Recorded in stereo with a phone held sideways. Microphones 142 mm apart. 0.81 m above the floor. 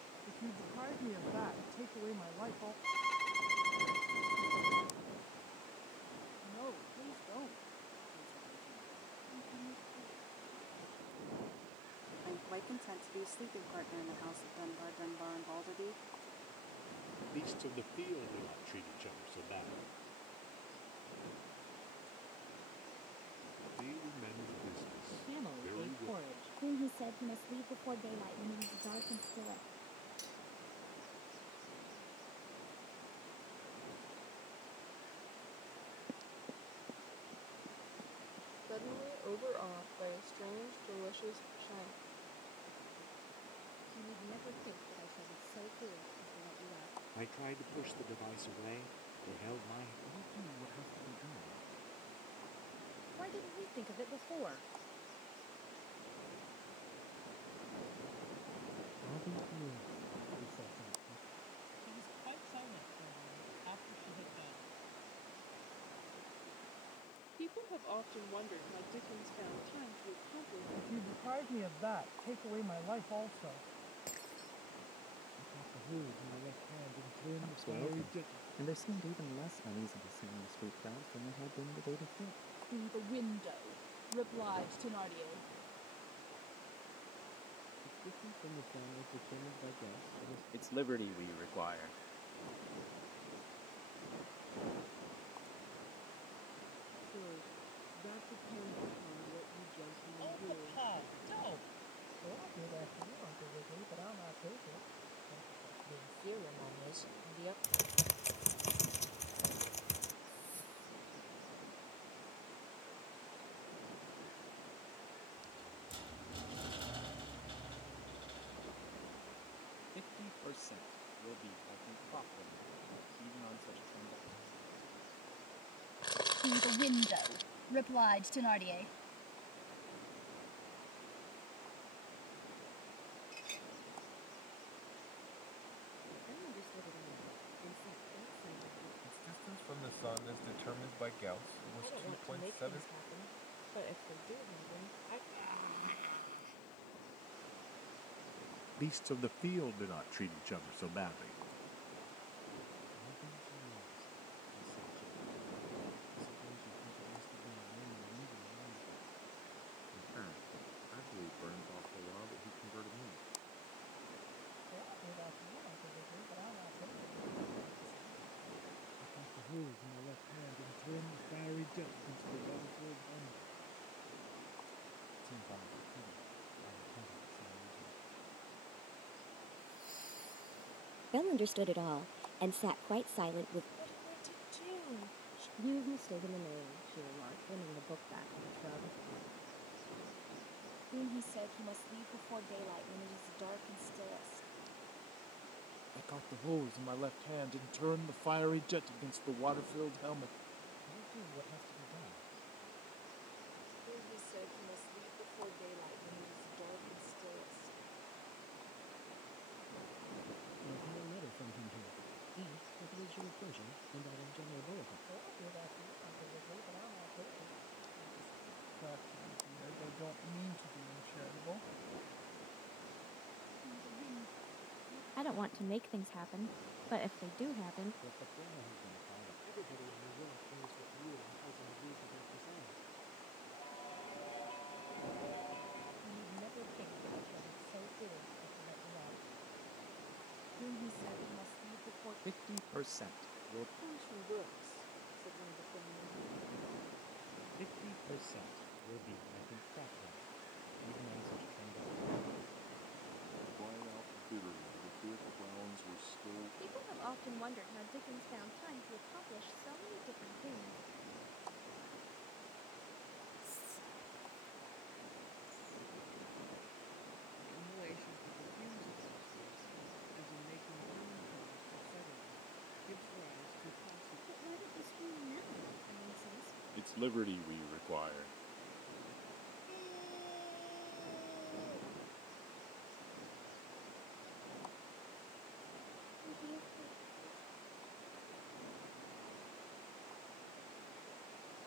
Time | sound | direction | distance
0.3 | a woman speaking | 20° right (ahead or behind) | ?
2.8 | a violin | centre (ahead or behind) | ?
6.4 | a woman speaking | 45° left (ahead or behind) | ?
9.2 | a woman speaking | 5° right (ahead or behind) | ?
12.2 | a woman speaking | 30° right (ahead or behind) | ?
17.3 | a man speaking | 65° left (ahead or behind) | ?
23.8 | a man speaking | 65° right (ahead or behind) | ?
25.1 | a man speaking | 40° right (ahead or behind) | ?
26.6 | a woman speaking | 50° right (ahead or behind) | ?
28.6 | dishes clattering | 60° left (ahead or behind) | ?
30.2 | cutlery clinking | 30° right (ahead or behind) | ?
35.8 | knocking | 85° right | ?
38.7 | a woman speaking | 30° right (ahead or behind) | ?
44.0 | a woman speaking | 25° left (ahead or behind) | ?
47.1 | a man speaking | 70° left (ahead or behind) | ?
50.0 | a man speaking | 10° right (ahead or behind) | ?
53.2 | a woman speaking | centre (ahead or behind) | ?
59.0 | a man speaking | 25° left (ahead or behind) | ?
61.9 | a woman speaking | 50° right (ahead or behind) | ?
67.4 | a woman speaking | 60° left (ahead or behind) | ?
70.8 | a woman speaking | 15° right (ahead or behind) | ?
74.1 | breaking glass | 65° left (ahead or behind) | ?
75.4 | a man speaking | 75° right (ahead or behind) | ?
77.4 | a man speaking | 25° left (ahead or behind) | ?
82.7 | a woman speaking | 40° right (ahead or behind) | ?
87.8 | a man speaking | 65° left (ahead or behind) | ?
90.5 | a man speaking | 20° left (ahead or behind) | ?
97.0 | a woman speaking | 35° left (ahead or behind) | ?
100.2 | a woman speaking | 75° left (ahead or behind) | ?
102.2 | a man speaking | 20° right (ahead or behind) | ?
105.8 | a woman speaking | 40° right (ahead or behind) | ?
107.6 | typing on a keyboard | 50° left (ahead or behind) | ?
110.3 | a whoosh | 15° left (ahead or behind) | ?
115.4 | a rattle | 35° right (ahead or behind) | ?
120.0 | a man speaking | 50° left (ahead or behind) | ?
124.3 | crumpling | 35° left (ahead or behind) | ?
126.4 | a woman speaking | 80° left | ?
133.3 | a clink | 65° right (ahead or behind) | ?
136.3 | a woman speaking | 80° left | ?
139.0 | a man speaking | 10° left (ahead or behind) | ?
141.8 | a woman speaking | 70° left (ahead or behind) | ?
145.3 | a scream | 75° right (ahead or behind) | ?
148.8 | a man speaking | 20° left (ahead or behind) | ?
152.9 | a man speaking | 70° left (ahead or behind) | ?
159.9 | a man speaking | 20° left (ahead or behind) | ?
164.7 | a man speaking | 45° right (ahead or behind) | ?
169.0 | a man speaking | 90° left | ?
175.2 | a man speaking | 30° left (ahead or behind) | ?
179.6 | laughter | 65° left (ahead or behind) | ?
181.1 | a woman speaking | 40° right (ahead or behind) | ?
183.8 | a woman speaking | 55° left (ahead or behind) | ?
185.6 | a woman speaking | 25° right (ahead or behind) | ?
190.9 | a woman speaking | 45° right (ahead or behind) | ?
195.9 | a man speaking | 40° right (ahead or behind) | ?
200.9 | a man speaking | 45° right (ahead or behind) | ?
203.9 | a woman speaking | 75° right (ahead or behind) | ?
210.6 | a man speaking | 45° left (ahead or behind) | ?
215.1 | a man speaking | 40° right (ahead or behind) | ?
218.8 | a woman speaking | 10° left (ahead or behind) | ?
223.6 | a woman speaking | 55° right (ahead or behind) | ?
225.2 | a woman speaking | 10° left (ahead or behind) | ?
228.0 | a man speaking | 55° left (ahead or behind) | ?
229.5 | a woman speaking | 65° left (ahead or behind) | ?
233.5 | a bell | 40° left (ahead or behind) | ?
236.0 | a woman speaking | 75° right (ahead or behind) | ?
240.6 | a woman speaking | 5° right (ahead or behind) | ?
242.2 | a man speaking | 25° right (ahead or behind) | ?
243.8 | a woman speaking | 50° right (ahead or behind) | ?
247.6 | a man speaking | 65° left (ahead or behind) | ?
253.6 | a man speaking | 35° right (ahead or behind) | ?
256.6 | a woman speaking | 10° right (ahead or behind) | ?
263.4 | whispering | 20° left (ahead or behind) | ?
267.4 | a woman speaking | 85° left | ?
274.3 | a woman speaking | 50° right (ahead or behind) | ?
276.8 | a man speaking | 35° right (ahead or behind) | ?
279.7 | a scream | 70° left (ahead or behind) | ?
286.2 | a woman speaking | 40° right (ahead or behind) | ?